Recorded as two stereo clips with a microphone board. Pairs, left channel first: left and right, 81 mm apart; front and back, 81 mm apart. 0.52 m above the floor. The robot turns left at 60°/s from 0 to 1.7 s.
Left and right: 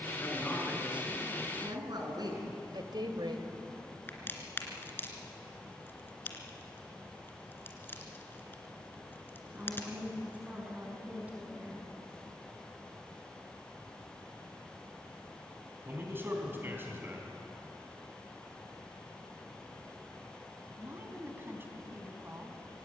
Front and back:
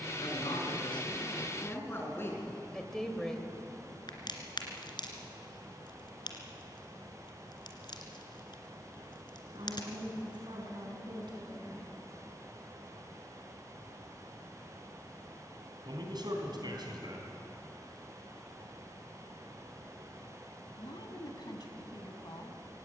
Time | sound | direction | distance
0.2 | a man speaking | 30° left | 5 m
2.7 | a woman speaking | 80° right | 2.5 m
4.1 | a crack | 25° left | 2.5 m
9.6 | a woman speaking | 160° right | 5.5 m
15.8 | a man speaking | 150° right | 4 m
20.8 | a woman speaking | 30° right | 3 m